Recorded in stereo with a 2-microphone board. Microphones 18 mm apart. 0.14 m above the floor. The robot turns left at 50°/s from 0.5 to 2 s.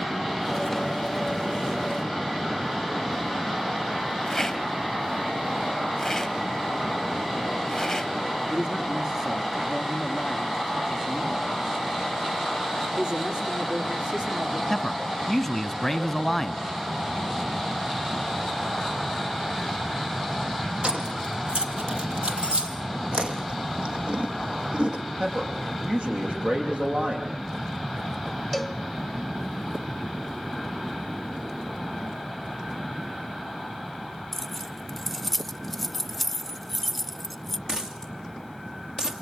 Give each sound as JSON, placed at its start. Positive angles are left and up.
{"t": 4.3, "sound": "a rattle", "side_deg": 15, "distance_m": 3.0}
{"t": 8.5, "sound": "a man speaking", "side_deg": -25, "distance_m": 2.5}
{"t": 13.0, "sound": "a man speaking", "side_deg": -55, "distance_m": 5.0}
{"t": 14.7, "sound": "a man speaking", "side_deg": 10, "distance_m": 1.2}
{"t": 20.8, "sound": "keys jangling", "side_deg": -50, "distance_m": 3.0}
{"t": 23.1, "sound": "chewing", "side_deg": -65, "distance_m": 3.0}
{"t": 25.2, "sound": "a man speaking", "side_deg": -75, "distance_m": 7.0}
{"t": 28.5, "sound": "a cowbell", "side_deg": -5, "distance_m": 1.1}
{"t": 34.3, "sound": "keys jangling", "side_deg": 0, "distance_m": 0.8}
{"t": 37.7, "sound": "a dropped coin", "side_deg": -20, "distance_m": 2.5}